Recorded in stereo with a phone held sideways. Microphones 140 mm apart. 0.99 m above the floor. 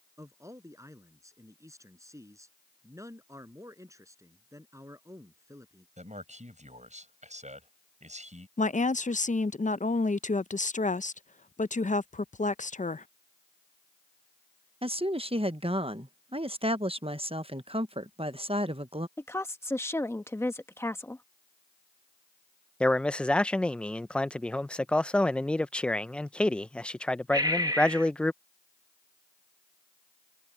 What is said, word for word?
Of all the islands in the eastern seas, none are more interesting than our own Philippines. That Marquis of yours, I said, is he? My answer seemed not only to have distressed, but to have perplexed her. As soon as she had gone, I established myself in comfort by the side of a glow. It costs a shilling to visit the castle. There were Missus Ash and Amy, inclined to be homesick also and in need of cheering, and Katie, as she tried to brighten them, gradually grew.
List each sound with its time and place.
0.2 s a man speaking: 20° right (ahead or behind)
6.0 s a man speaking: 60° right (ahead or behind)
8.6 s a woman speaking: 65° left (ahead or behind)
14.8 s a woman speaking: 45° right (ahead or behind)
19.2 s a woman speaking: 20° left (ahead or behind)
22.8 s a man speaking: 5° left (ahead or behind)
27.3 s breathing: 30° right (ahead or behind)